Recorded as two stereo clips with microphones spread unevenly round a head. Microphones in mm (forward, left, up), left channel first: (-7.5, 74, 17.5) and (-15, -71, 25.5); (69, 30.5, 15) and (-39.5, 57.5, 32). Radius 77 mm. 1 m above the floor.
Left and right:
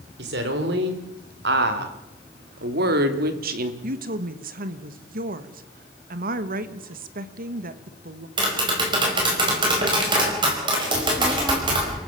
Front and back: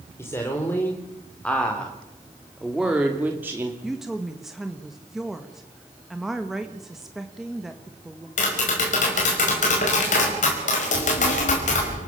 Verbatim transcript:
He said only, ah, a word which in... You told me this honey was yours. Am I right in suspecting that it belongs...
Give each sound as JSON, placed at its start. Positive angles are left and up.
{"t": 0.2, "sound": "a woman speaking", "azimuth_deg": -85, "distance_m": 3.5}
{"t": 3.8, "sound": "a woman speaking", "azimuth_deg": -100, "distance_m": 1.5}
{"t": 8.4, "sound": "tapping", "azimuth_deg": -30, "distance_m": 5.0}
{"t": 10.9, "sound": "a child speaking", "azimuth_deg": -10, "distance_m": 1.3}